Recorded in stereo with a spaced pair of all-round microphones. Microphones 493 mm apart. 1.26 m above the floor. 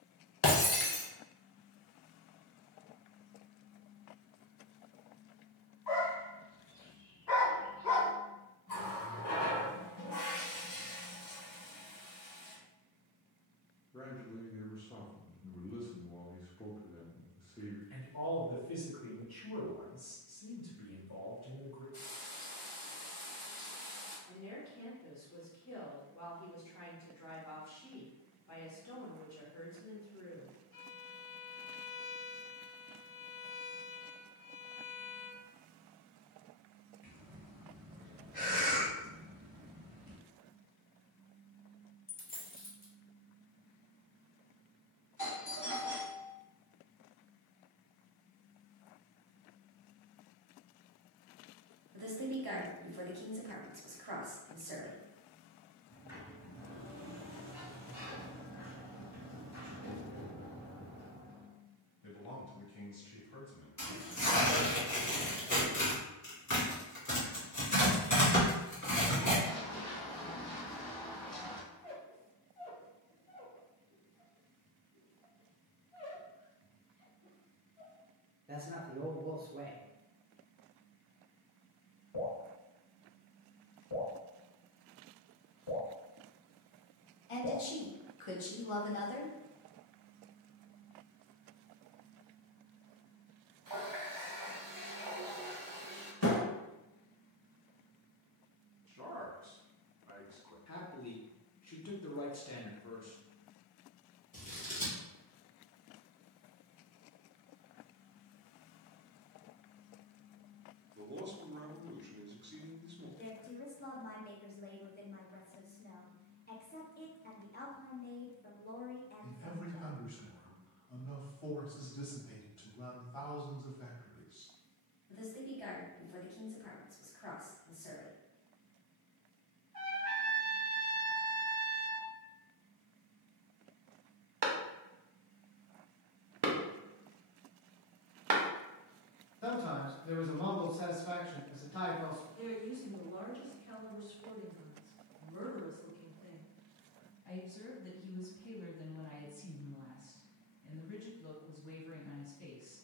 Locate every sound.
0.4 s breaking glass: 30° left (ahead or behind), 0.5 m
5.9 s a dog barking: 45° left (ahead or behind), 1.5 m
8.7 s a running tap: 40° left (ahead or behind), 1.0 m
13.9 s a man speaking: 10° left (ahead or behind), 0.5 m
17.9 s a man speaking: 50° left (ahead or behind), 1.3 m
21.9 s frying: 20° left (ahead or behind), 1.4 m
24.3 s a woman speaking: 35° left (ahead or behind), 1.0 m
30.7 s a violin: 45° left (ahead or behind), 0.6 m
37.0 s breathing: 25° right (ahead or behind), 1.1 m
42.1 s a dropped coin: 20° left (ahead or behind), 0.5 m
45.2 s a doorbell: 35° left (ahead or behind), 1.3 m
51.9 s a woman speaking: 50° right (ahead or behind), 0.7 m
55.9 s a sliding door: 30° left (ahead or behind), 1.5 m
62.0 s a man speaking: 50° left (ahead or behind), 1.4 m
63.8 s tearing paper: 40° left (ahead or behind), 1.1 m
69.5 s running footsteps: 35° left (ahead or behind), 1.7 m; by 71.6 s 5° right (ahead or behind), 1.4 m
71.7 s a squeak: 65° left (ahead or behind), 0.7 m
78.5 s a man speaking: 20° right (ahead or behind), 0.5 m
82.1 s dripping: 55° left (ahead or behind), 1.3 m
87.3 s a woman speaking: 75° left (ahead or behind), 0.7 m
93.7 s a running tap: 45° right (ahead or behind), 0.5 m
96.2 s a thud: 35° left (ahead or behind), 1.7 m
98.9 s a man speaking: 45° right (ahead or behind), 0.9 m
100.7 s a man speaking: 35° left (ahead or behind), 0.6 m
104.3 s scissors: 15° left (ahead or behind), 0.8 m
111.0 s a man speaking: 25° right (ahead or behind), 0.5 m
113.2 s a woman speaking: 20° left (ahead or behind), 0.6 m
119.2 s a man speaking: 85° left, 1.2 m
125.1 s a woman speaking: 60° left (ahead or behind), 1.4 m
129.7 s a trumpet: 25° right (ahead or behind), 1.1 m
134.4 s a clap: 55° right (ahead or behind), 0.5 m
139.4 s a man speaking: 55° left (ahead or behind), 1.4 m
142.3 s a woman speaking: 45° left (ahead or behind), 1.1 m
147.2 s a woman speaking: 55° left (ahead or behind), 1.5 m